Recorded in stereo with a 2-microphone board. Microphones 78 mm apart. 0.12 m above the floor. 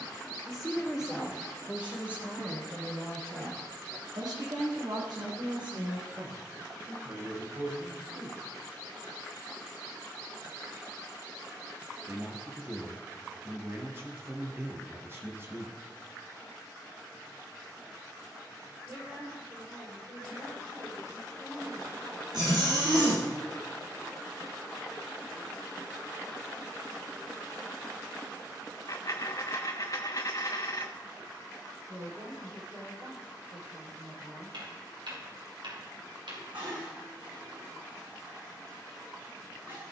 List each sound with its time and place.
0.4 s a woman speaking: 5° left (ahead or behind), 5 m; by 6.0 s 75° right (ahead or behind), 5.5 m
6.1 s a man speaking: 75° right (ahead or behind), 5.5 m
12.1 s a man speaking: 30° right (ahead or behind), 3 m
18.9 s a woman speaking: 40° right (ahead or behind), 5 m
22.3 s a zipper: 60° right (ahead or behind), 4.5 m
28.9 s a dropped coin: 50° left (ahead or behind), 1.3 m
31.9 s a woman speaking: 65° right (ahead or behind), 7 m
34.5 s footsteps: 80° right, 7 m; by 36.4 s 85° right, 5 m
36.3 s dishes clattering: 75° right (ahead or behind), 6.5 m